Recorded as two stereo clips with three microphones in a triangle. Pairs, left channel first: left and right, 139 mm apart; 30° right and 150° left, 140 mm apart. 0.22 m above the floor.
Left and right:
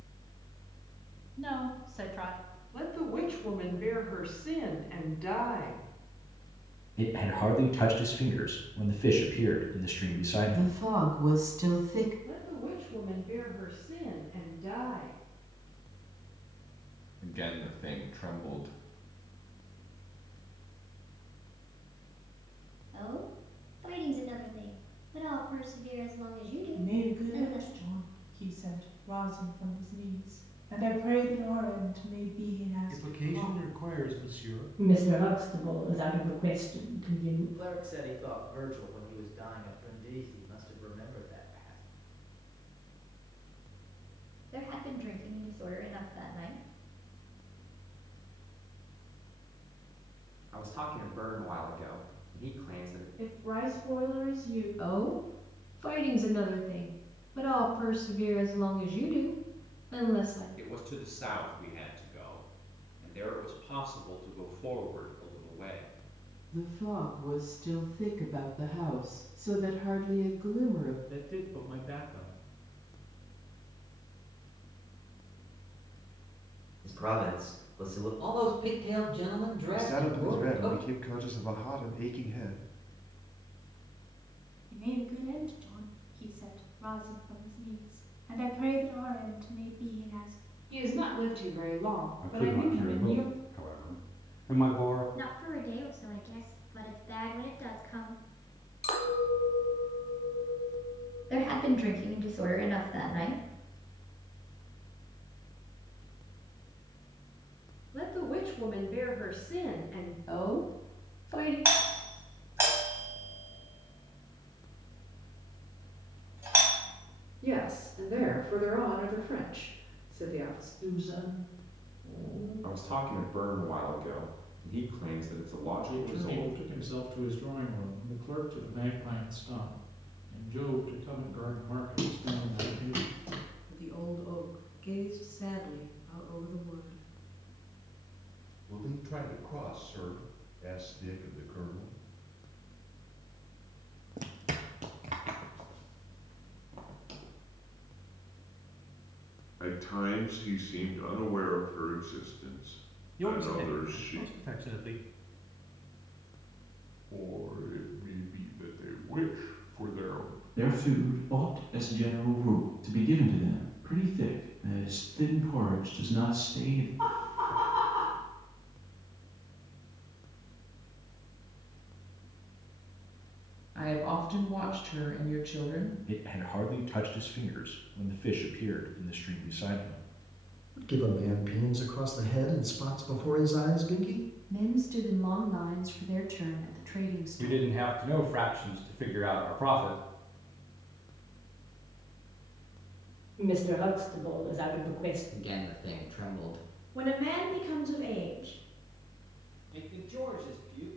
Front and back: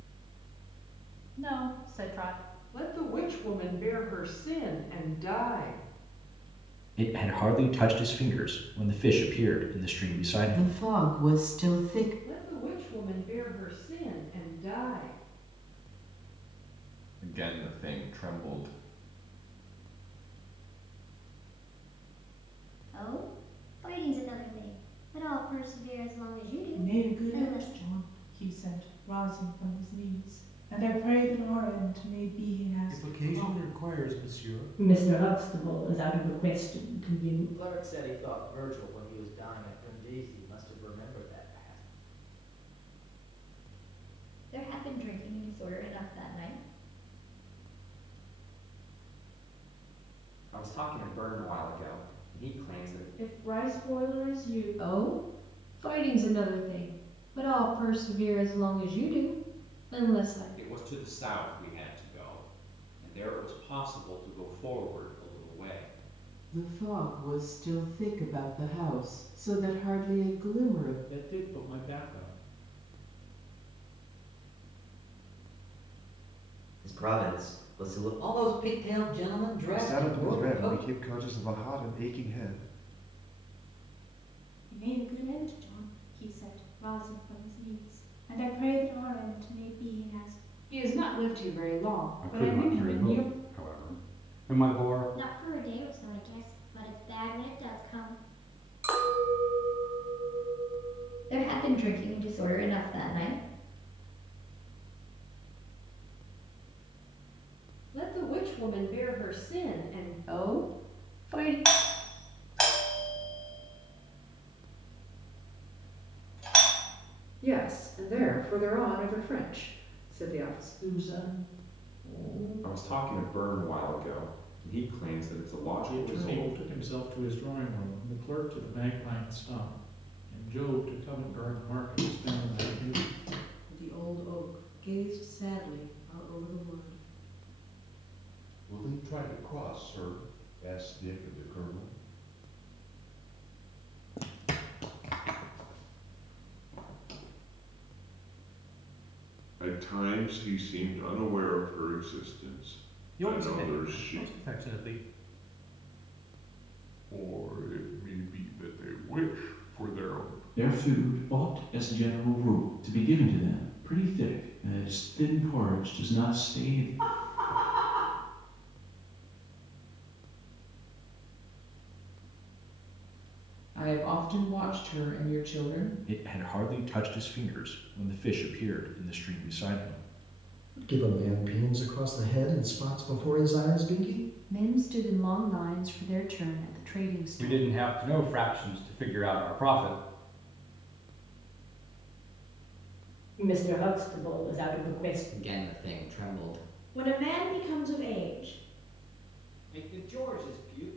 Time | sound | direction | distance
1.4 | a woman speaking | 175° right | 1.3 m
2.7 | a woman speaking | 10° left | 1.9 m
7.0 | a man speaking | 65° left | 1.2 m
10.5 | a woman speaking | 135° right | 1.3 m
12.2 | a woman speaking | 50° right | 2.5 m
17.2 | a man speaking | 120° left | 1.0 m
22.9 | a woman speaking | 100° right | 1.8 m
26.8 | a woman speaking | 20° right | 3.5 m
32.9 | a man speaking | 160° right | 1.1 m
34.8 | a woman speaking | 45° right | 2 m
37.5 | a man speaking | 10° right | 3 m
44.5 | a woman speaking | 20° right | 2.5 m
50.5 | a man speaking | 20° right | 2.5 m
53.2 | a woman speaking | 20° right | 3.5 m
54.8 | a woman speaking | 15° left | 2.5 m
60.6 | a man speaking | 5° left | 3 m
66.5 | a woman speaking | 150° right | 1.7 m
71.1 | a man speaking | straight ahead | 3 m
76.8 | a man speaking | 160° right | 2 m
78.2 | a man speaking | 40° right | 3.5 m
79.8 | a man speaking | 30° left | 1.0 m
84.7 | a woman speaking | 10° right | 2 m
90.7 | a woman speaking | 55° right | 2.5 m
92.2 | a man speaking | 40° left | 1.3 m
95.2 | a woman speaking | 15° left | 2.5 m
98.8 | a clink | 80° left | 1.1 m
101.3 | a woman speaking | straight ahead | 3.5 m
107.9 | a woman speaking | 5° left | 3 m
110.3 | a woman speaking | 80° left | 1.4 m
111.7 | a doorbell | 105° right | 1.5 m
117.4 | a woman speaking | 145° right | 2.5 m
120.8 | a woman speaking | 5° right | 2.5 m
122.6 | a man speaking | 55° right | 2 m
125.9 | a man speaking | 45° right | 2.5 m
132.0 | running footsteps | 25° right | 3 m
133.7 | a woman speaking | 15° left | 2 m
138.7 | a man speaking | 5° right | 3 m
144.2 | footsteps | 75° right | 0.6 m
149.6 | a man speaking | 155° left | 1.6 m
153.2 | a man speaking | 155° right | 1.1 m
157.1 | a man speaking | 100° right | 1.1 m
160.6 | a man speaking | 25° right | 3 m
167.0 | laughter | 150° right | 2.0 m
173.8 | a woman speaking | straight ahead | 3.5 m
176.1 | a man speaking | 55° left | 1.1 m
180.8 | a man speaking | straight behind | 2 m
184.5 | a woman speaking | 140° right | 1.7 m
187.4 | a man speaking | 140° right | 1.2 m
193.4 | a woman speaking | 35° right | 3.5 m
195.3 | a man speaking | 135° left | 2 m
196.9 | a woman speaking | 25° right | 3 m
199.7 | a man speaking | 60° right | 2 m